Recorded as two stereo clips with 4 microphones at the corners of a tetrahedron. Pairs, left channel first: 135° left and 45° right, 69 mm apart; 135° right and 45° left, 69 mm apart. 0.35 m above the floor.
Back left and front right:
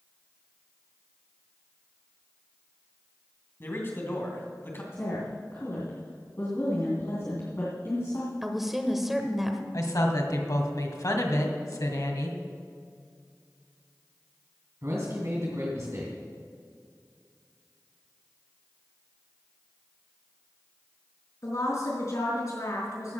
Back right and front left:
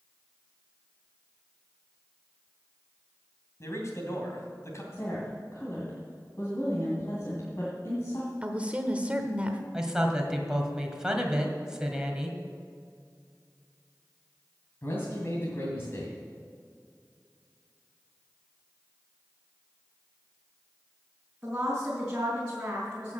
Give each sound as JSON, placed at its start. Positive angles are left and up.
{"t": 3.6, "sound": "a man speaking", "azimuth_deg": -175, "distance_m": 3.0}
{"t": 4.9, "sound": "a woman speaking", "azimuth_deg": 180, "distance_m": 3.0}
{"t": 8.4, "sound": "a woman speaking", "azimuth_deg": 35, "distance_m": 1.2}
{"t": 9.7, "sound": "a woman speaking", "azimuth_deg": 125, "distance_m": 1.9}
{"t": 14.8, "sound": "a man speaking", "azimuth_deg": -80, "distance_m": 2.5}
{"t": 21.4, "sound": "a woman speaking", "azimuth_deg": 120, "distance_m": 3.5}